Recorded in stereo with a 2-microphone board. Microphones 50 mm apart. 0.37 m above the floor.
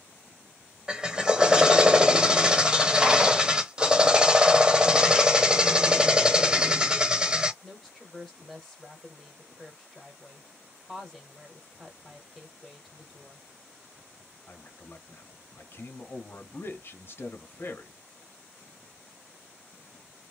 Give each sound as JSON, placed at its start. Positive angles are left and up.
{"t": 0.9, "sound": "a drill", "side_deg": -15, "distance_m": 0.8}
{"t": 7.6, "sound": "a woman speaking", "side_deg": -5, "distance_m": 1.4}
{"t": 14.5, "sound": "a man speaking", "side_deg": 50, "distance_m": 1.3}